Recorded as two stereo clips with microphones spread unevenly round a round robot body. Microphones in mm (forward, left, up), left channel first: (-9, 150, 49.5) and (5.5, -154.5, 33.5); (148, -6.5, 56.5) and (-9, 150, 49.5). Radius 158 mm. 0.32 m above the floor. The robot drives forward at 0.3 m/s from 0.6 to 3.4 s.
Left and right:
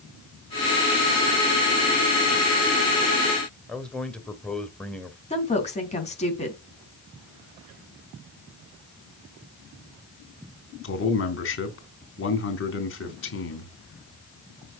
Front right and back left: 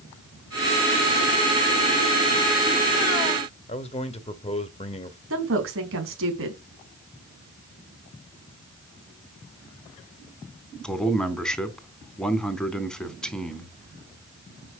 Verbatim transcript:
I was going to propose bringing a... Some folks think I'm stupid. Total membership, one hundred fifteen.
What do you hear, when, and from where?
3.7 s a man speaking: 5° left, 1.6 m
5.3 s a woman speaking: 160° left, 4 m
10.8 s a man speaking: 40° left, 3.5 m